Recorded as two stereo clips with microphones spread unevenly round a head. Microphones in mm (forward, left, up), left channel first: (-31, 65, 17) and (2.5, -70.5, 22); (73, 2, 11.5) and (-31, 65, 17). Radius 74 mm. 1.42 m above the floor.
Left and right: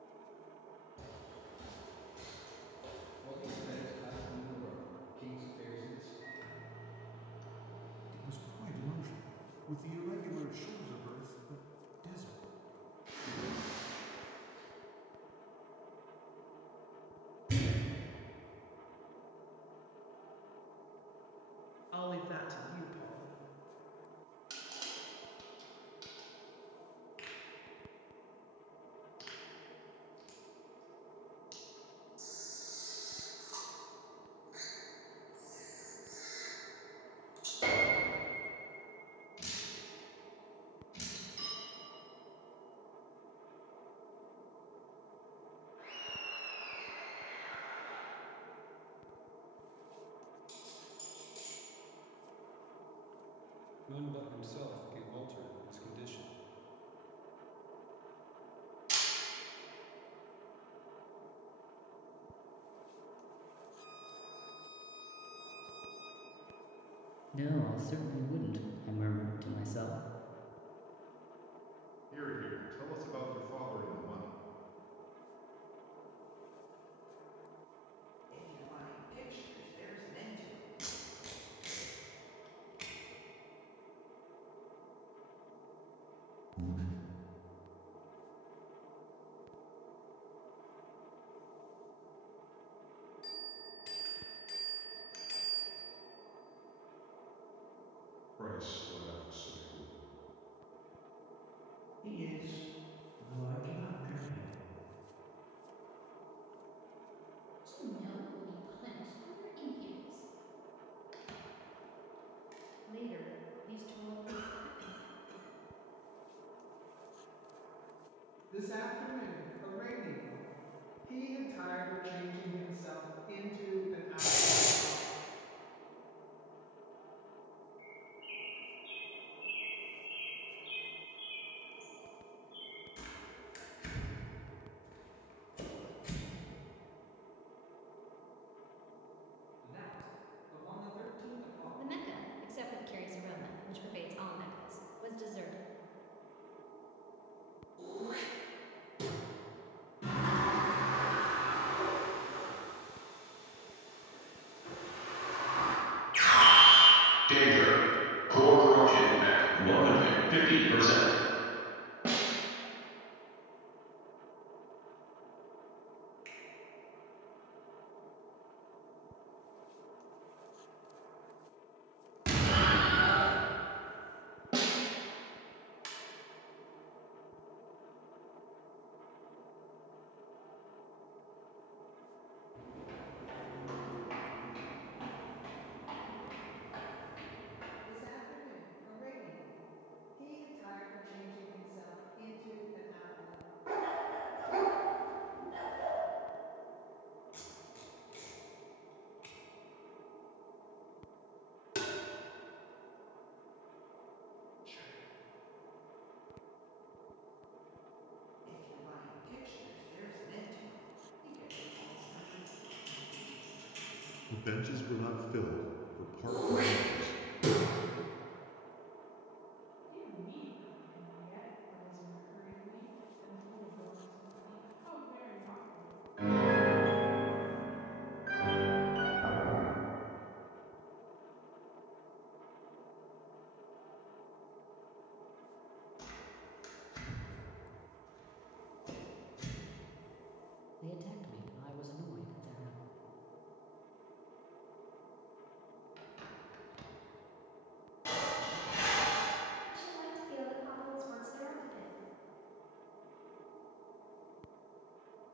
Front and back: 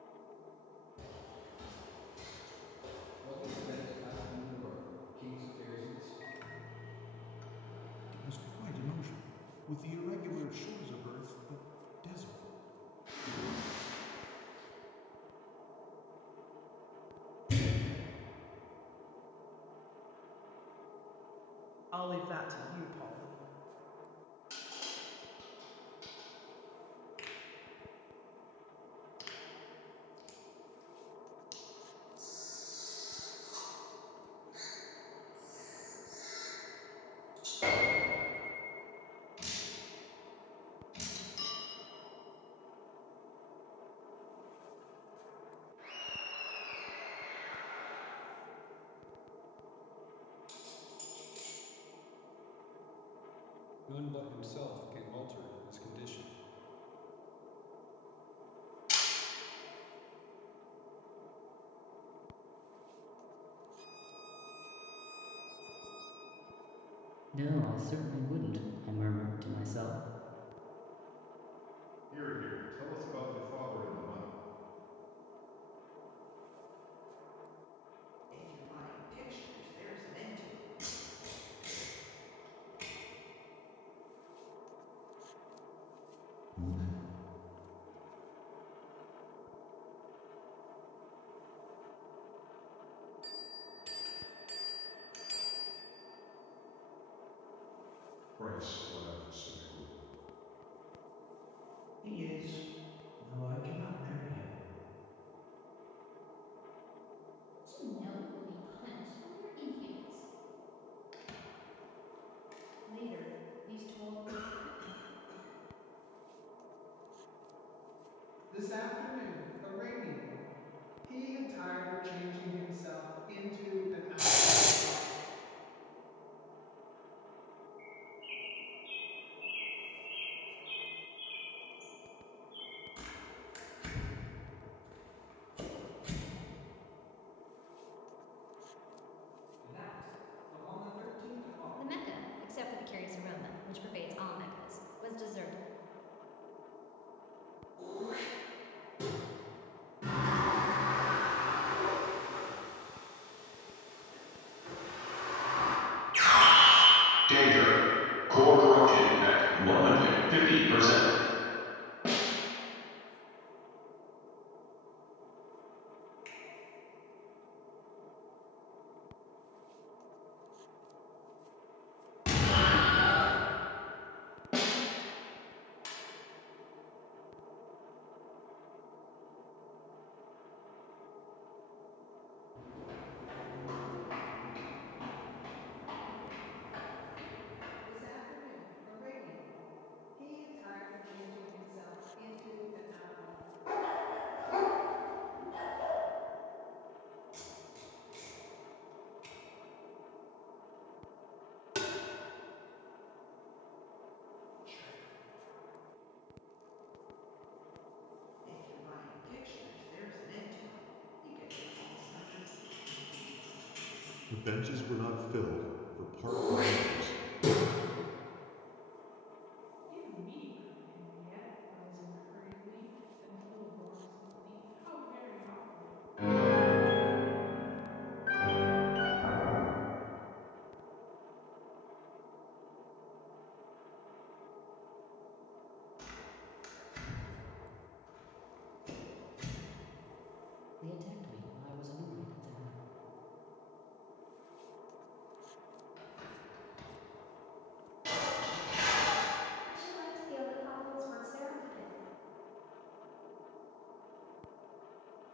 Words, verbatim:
What is the best classical number of King's thirty-six? It must be quite unusual, with the irregular shores of Earth, but desert. I'll leave that to you, Polly. None but himself can alter his condition. No, I certainly wouldn't, I murmured to myself. Here, here, tell us about your father and the money. If you like pictures, there's an end to it. Price laughed cynically. He is, though I cannot marry him. Do you know you will be punished for your impudence? Later, he's told his friends. This afternoon, a rainy one, he had tired of changing himself into and out of the house. That, the one the thirteenth clock? The Mecca, except for the Keri Sirona, which pervades all Meccas, was deserted. Danger. Core corruption at one hundred fifty percent. This afternoon, a rainy one, he had tired of changing himself into and out of. Check. If you're buying pictures, there's an end to it. You get your false numbers. The benches were not filled for park rangers. Dear me, cried Henriette, rising hurriedly and full of warm sympathy. How very awkward. They attacked me while I was annoyed at their habit. I should like to feel the confidence once they're occupant.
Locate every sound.
1.0 s footsteps: 135° right, 1.8 m; by 4.2 s 115° right, 4 m
3.2 s a man speaking: 160° right, 1.2 m
6.2 s a microwave: 45° left, 0.6 m
8.1 s a man speaking: 10° right, 0.8 m
13.1 s a splash: 100° right, 1.7 m
17.5 s a thud: 70° right, 2 m
21.9 s a woman speaking: 80° left, 0.6 m
24.5 s crushing: 140° right, 1.0 m
27.2 s a pop: 25° left, 0.8 m
32.2 s a camera shutter: 150° right, 0.9 m
37.6 s a piano: 135° right, 2.0 m
39.4 s dripping: 165° left, 1.8 m
41.1 s cutlery clinking: 25° right, 0.5 m
45.8 s laughter: straight behind, 1.5 m
50.5 s keys jangling: 165° left, 1.7 m
53.9 s a man speaking: 40° right, 0.7 m
58.9 s a camera shutter: 35° right, 1.1 m
63.8 s a violin: 165° left, 2 m
67.3 s a man speaking: 135° left, 0.5 m
72.1 s a man speaking: 170° right, 1.2 m
78.3 s a woman speaking: straight behind, 2 m
80.8 s tape being pulled: 155° right, 0.7 m
86.6 s breathing: 95° right, 0.6 m
93.2 s a bell: 115° left, 0.8 m
98.4 s a man speaking: 175° right, 1.8 m
102.0 s a man speaking: straight behind, 1.6 m
107.5 s a woman speaking: 135° right, 1.4 m
111.1 s a crack: 55° right, 0.9 m
112.9 s a woman speaking: 155° right, 0.9 m
114.3 s a cough: 105° right, 1.1 m
118.5 s a woman speaking: straight behind, 1.7 m
124.2 s a hiss: 65° left, 0.5 m
127.8 s a bird: 160° left, 1.3 m
133.0 s tearing paper: 115° left, 1.0 m
139.6 s a man speaking: 90° right, 1.8 m
141.8 s a woman speaking: 30° right, 0.7 m
147.8 s throat clearing: 130° right, 1.1 m
150.0 s a sliding door: 150° left, 1.5 m
156.1 s an alarm: 125° left, 1.8 m
162.1 s a snare drum: 140° right, 0.7 m
166.2 s a finger snap: 60° right, 1.6 m
172.3 s an explosion: 65° right, 0.8 m
174.5 s a snare drum: 120° right, 0.6 m
175.8 s a ringtone: 100° right, 1.3 m
182.6 s footsteps: 170° right, 1.7 m; by 187.8 s 160° right, 4 m
187.8 s a woman speaking: 175° left, 0.8 m
193.7 s a dog barking: 55° right, 1.2 m
197.3 s tape being pulled: straight behind, 0.8 m
201.8 s tapping: 130° left, 0.8 m
204.7 s whispering: 170° right, 1.0 m
208.4 s a woman speaking: 40° right, 2.0 m
211.5 s typing on a keyboard: 115° right, 1.7 m
214.3 s a man speaking: 120° left, 0.5 m
216.3 s throat clearing: 100° right, 1.4 m
219.9 s a woman speaking: 170° left, 1.3 m
226.2 s a piano: 70° right, 1.1 m
229.2 s boiling: 30° right, 0.9 m
236.0 s tearing paper: 165° left, 0.9 m
240.8 s a man speaking: 175° right, 0.6 m
246.0 s a bird: 100° right, 0.7 m
248.1 s dishes clattering: 175° left, 1.0 m
249.7 s a woman speaking: 130° right, 1.2 m